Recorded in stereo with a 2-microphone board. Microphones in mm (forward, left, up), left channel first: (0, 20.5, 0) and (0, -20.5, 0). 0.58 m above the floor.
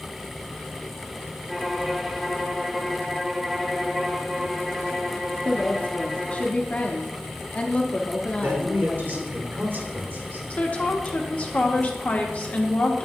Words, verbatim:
The Redfield should be friends and look with open eyes. Then we anticipate consequences. So Tom took his father's pipes and walked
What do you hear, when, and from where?
1.5 s a violin: 5° right (ahead or behind), 0.8 m
5.5 s a woman speaking: 30° left (ahead or behind), 0.7 m
8.4 s a man speaking: 55° right (ahead or behind), 2 m
10.5 s a woman speaking: 35° left (ahead or behind), 1.1 m